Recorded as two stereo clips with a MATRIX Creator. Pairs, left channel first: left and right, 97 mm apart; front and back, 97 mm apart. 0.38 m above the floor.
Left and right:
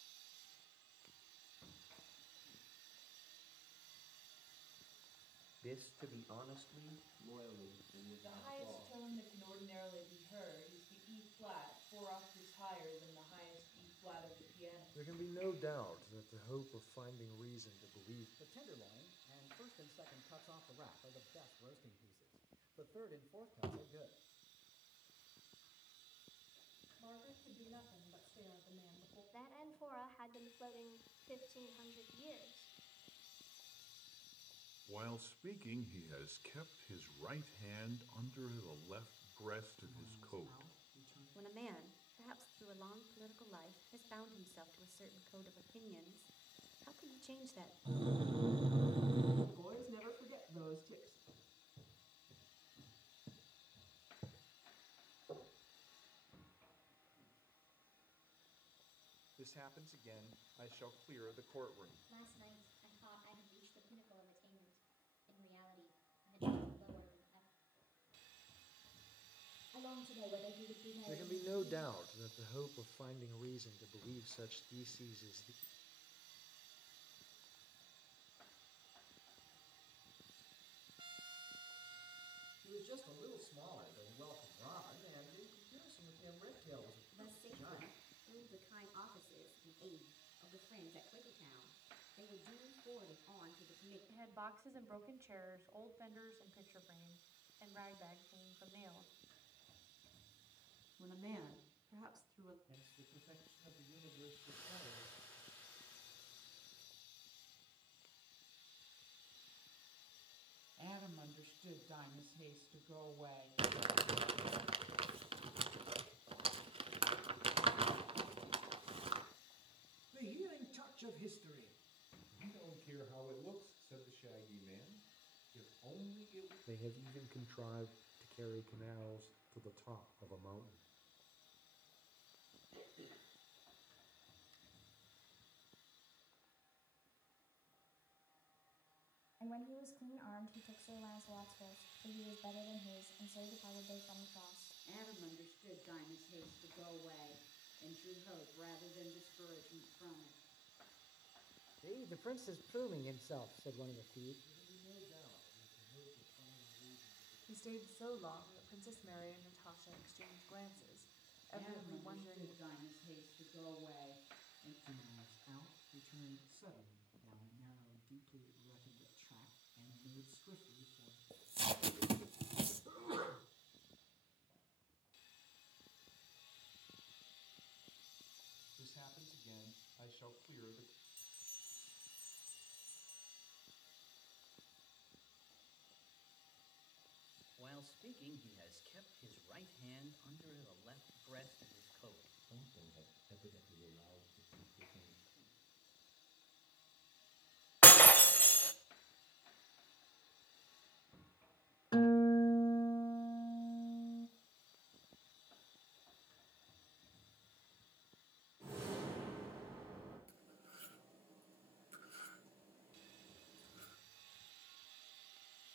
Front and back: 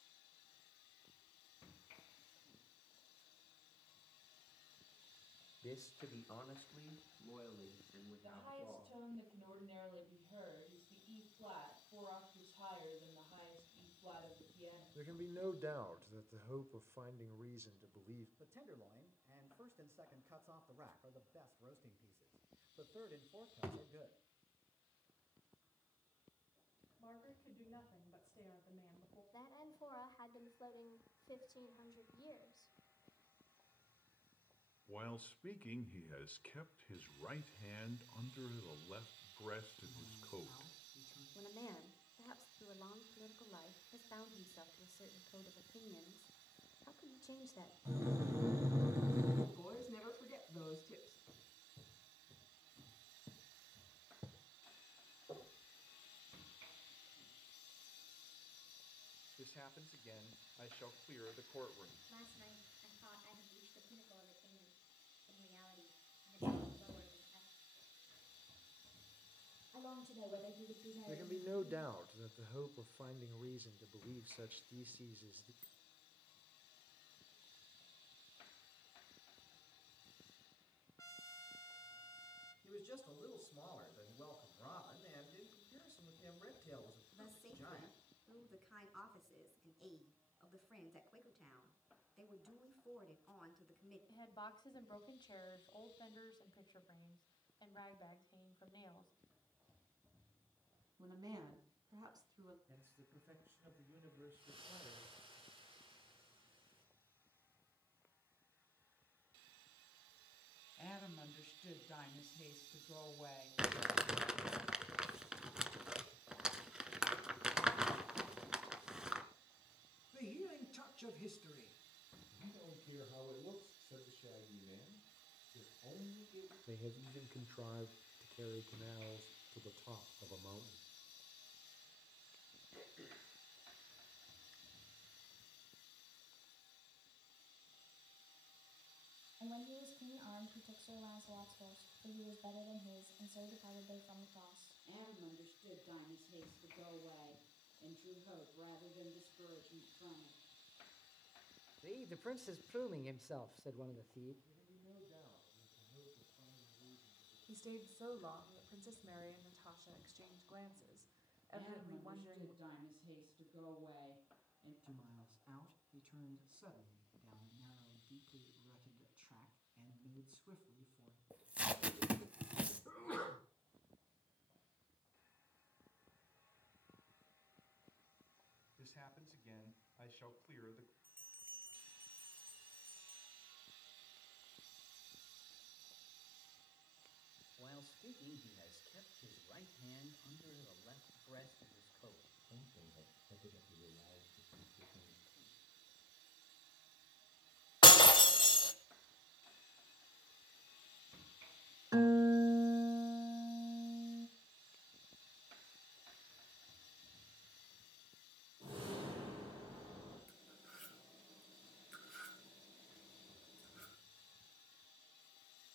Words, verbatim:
This to be honestly, loyally, and without flaw. The highest tone that can ordinarily be heard is the E flat, four octaves higher than the highest E flat of the piano. There can be no doubt that the hope of finding reason to believe. The tenderloin and first and second cuts off the rack are the best roasting pieces. The third and fourth cuts are good. Margaret could do nothing but stare at the man before. That amphora had been floating fifteen hundred years. While speaking, he has kept his right hand under the left breast of his coat. When a man, perhaps through a long political life, has bound himself to a certain code of opinions, how can you change that? Boys never forget those tips. This happens again, I shall clear the courtroom. Last night, I thought I had reached the pinnacle of attainment. In reality, I had fallen lower than ever. I long to know whether he would be married. There can be no doubt that the hope of finding reason to believe such theses is the... He was just a little smaller than Welcome Robin, and in comparison with him, Redtail was a perfect giant. Through the kind offices and aid of the friends at Quakertown, they were duly forwarded on to the committee. They had boxes and broken chairs, old fenders and picture frames, and rag bags hanging from nails. When a man, perhaps through a... Hence the perfection of the universe requires. Adam understood Dinah's haste to go away. The healing touch of history. You don't care how it looks, said the Shaggy Man. If only it... They have even contrived to carry canals to the top of a mountain. And when he was clean-armed, he took Sir Lancelot's horse, for he was better than his, and so departed they from the cross. Adam understood Dinah's haste to go away, and drew hope rather than discouragement from it. See, the prince is pluming himself, said one of the thieves. There can be no doubt that the hope of finding reason. He stayed so long that Princess Mary and Natasha exchanged glances, evidently wondering if Dinah's haste to go away. And two miles out, they turned suddenly down a narrow, deeply rutted track and made swiftly for... This happens again, I shall clear the... While speaking, he has kept his right hand under the left breast of his coat. Something had evidently allowed to keep the thing.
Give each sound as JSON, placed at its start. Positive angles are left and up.
{"t": 5.6, "sound": "a man speaking", "azimuth_deg": 5, "distance_m": 1.0}
{"t": 8.2, "sound": "a woman speaking", "azimuth_deg": 180, "distance_m": 10.0}
{"t": 14.9, "sound": "a man speaking", "azimuth_deg": 130, "distance_m": 1.0}
{"t": 18.4, "sound": "a man speaking", "azimuth_deg": -125, "distance_m": 1.3}
{"t": 23.6, "sound": "a thud", "azimuth_deg": -105, "distance_m": 3.0}
{"t": 27.0, "sound": "a woman speaking", "azimuth_deg": -50, "distance_m": 3.0}
{"t": 29.3, "sound": "a woman speaking", "azimuth_deg": 10, "distance_m": 1.6}
{"t": 34.9, "sound": "a man speaking", "azimuth_deg": -55, "distance_m": 0.9}
{"t": 39.8, "sound": "a man speaking", "azimuth_deg": -60, "distance_m": 3.5}
{"t": 41.4, "sound": "a woman speaking", "azimuth_deg": 0, "distance_m": 1.6}
{"t": 47.9, "sound": "breathing", "azimuth_deg": -120, "distance_m": 1.8}
{"t": 49.5, "sound": "a woman speaking", "azimuth_deg": -55, "distance_m": 4.5}
{"t": 51.3, "sound": "footsteps", "azimuth_deg": -95, "distance_m": 3.0}
{"t": 55.3, "sound": "knocking", "azimuth_deg": -110, "distance_m": 7.5}
{"t": 59.4, "sound": "a man speaking", "azimuth_deg": -60, "distance_m": 1.0}
{"t": 62.1, "sound": "a woman speaking", "azimuth_deg": -105, "distance_m": 6.5}
{"t": 66.4, "sound": "a thud", "azimuth_deg": -115, "distance_m": 4.0}
{"t": 69.7, "sound": "a woman speaking", "azimuth_deg": -125, "distance_m": 8.0}
{"t": 71.1, "sound": "a man speaking", "azimuth_deg": 145, "distance_m": 1.0}
{"t": 75.6, "sound": "a bicycle bell", "azimuth_deg": 105, "distance_m": 2.5}
{"t": 81.0, "sound": "a trumpet", "azimuth_deg": -55, "distance_m": 1.5}
{"t": 82.6, "sound": "a man speaking", "azimuth_deg": -65, "distance_m": 5.0}
{"t": 87.1, "sound": "a woman speaking", "azimuth_deg": -90, "distance_m": 3.0}
{"t": 94.1, "sound": "a woman speaking", "azimuth_deg": -35, "distance_m": 1.8}
{"t": 101.0, "sound": "a woman speaking", "azimuth_deg": -135, "distance_m": 3.5}
{"t": 102.7, "sound": "a man speaking", "azimuth_deg": -115, "distance_m": 5.5}
{"t": 104.3, "sound": "a splash", "azimuth_deg": 165, "distance_m": 5.0}
{"t": 110.8, "sound": "a woman speaking", "azimuth_deg": -80, "distance_m": 3.0}
{"t": 113.6, "sound": "crumpling", "azimuth_deg": -100, "distance_m": 1.1}
{"t": 120.1, "sound": "a man speaking", "azimuth_deg": -90, "distance_m": 4.0}
{"t": 122.3, "sound": "a man speaking", "azimuth_deg": -160, "distance_m": 7.5}
{"t": 126.7, "sound": "a man speaking", "azimuth_deg": -140, "distance_m": 1.1}
{"t": 132.7, "sound": "throat clearing", "azimuth_deg": -95, "distance_m": 3.0}
{"t": 139.4, "sound": "a woman speaking", "azimuth_deg": 150, "distance_m": 2.0}
{"t": 144.8, "sound": "a woman speaking", "azimuth_deg": 170, "distance_m": 5.0}
{"t": 151.8, "sound": "a man speaking", "azimuth_deg": 95, "distance_m": 1.0}
{"t": 154.4, "sound": "a man speaking", "azimuth_deg": -130, "distance_m": 3.0}
{"t": 157.5, "sound": "a woman speaking", "azimuth_deg": 135, "distance_m": 2.0}
{"t": 161.5, "sound": "a woman speaking", "azimuth_deg": -150, "distance_m": 4.5}
{"t": 164.8, "sound": "a man speaking", "azimuth_deg": -105, "distance_m": 3.5}
{"t": 171.3, "sound": "tape being pulled", "azimuth_deg": -105, "distance_m": 0.9}
{"t": 172.8, "sound": "a sneeze", "azimuth_deg": -75, "distance_m": 4.5}
{"t": 178.8, "sound": "a man speaking", "azimuth_deg": 70, "distance_m": 2.5}
{"t": 181.0, "sound": "a bell", "azimuth_deg": 110, "distance_m": 2.5}
{"t": 187.6, "sound": "a man speaking", "azimuth_deg": -5, "distance_m": 1.6}
{"t": 192.4, "sound": "a man speaking", "azimuth_deg": -160, "distance_m": 1.9}
{"t": 197.8, "sound": "breaking glass", "azimuth_deg": 20, "distance_m": 0.8}
{"t": 201.9, "sound": "a guitar", "azimuth_deg": 130, "distance_m": 1.8}
{"t": 208.6, "sound": "a whoosh", "azimuth_deg": -155, "distance_m": 9.0}
{"t": 210.3, "sound": "cutlery clinking", "azimuth_deg": -90, "distance_m": 4.5}